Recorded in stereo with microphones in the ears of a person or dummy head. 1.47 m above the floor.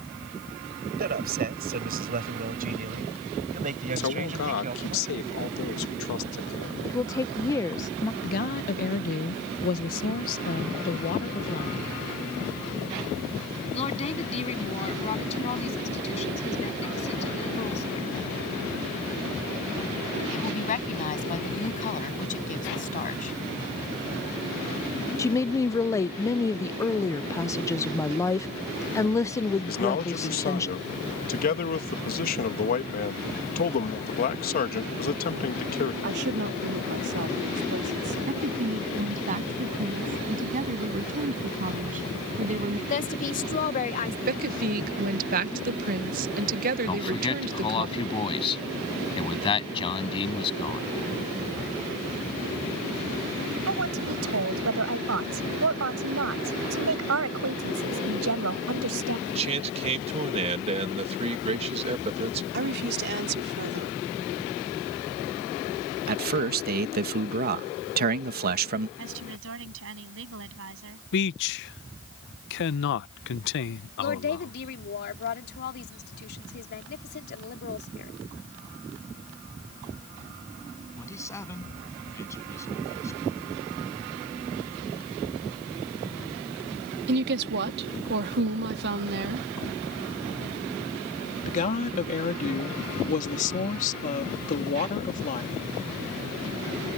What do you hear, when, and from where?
1.0 s a man speaking: 50° right (ahead or behind); by 5.0 s 40° right (ahead or behind)
4.0 s a man speaking: 80° left
6.8 s a woman speaking: 20° left (ahead or behind)
8.2 s a woman speaking: 50° left (ahead or behind)
13.7 s a woman speaking: 35° left (ahead or behind)
20.3 s a woman speaking: 45° left (ahead or behind)
25.2 s a woman speaking: 15° left (ahead or behind)
29.7 s a man speaking: 50° left (ahead or behind)
36.0 s a woman speaking: 60° right (ahead or behind)
38.3 s a woman speaking: 45° right (ahead or behind)
42.9 s a woman speaking: 45° left (ahead or behind)
44.3 s a woman speaking: 45° right (ahead or behind)
46.9 s a man speaking: 30° left (ahead or behind)
53.7 s a woman speaking: 85° right
59.3 s a man speaking: 35° right (ahead or behind)
62.5 s a woman speaking: 60° right (ahead or behind)
66.1 s a man speaking: 50° right (ahead or behind)
69.0 s a woman speaking: 70° right (ahead or behind)
71.1 s a man speaking: 65° left (ahead or behind)
74.0 s a woman speaking: 55° left (ahead or behind)
81.0 s a man speaking: 15° left (ahead or behind)
87.1 s a woman speaking: 60° right (ahead or behind)
91.4 s a woman speaking: 45° left (ahead or behind)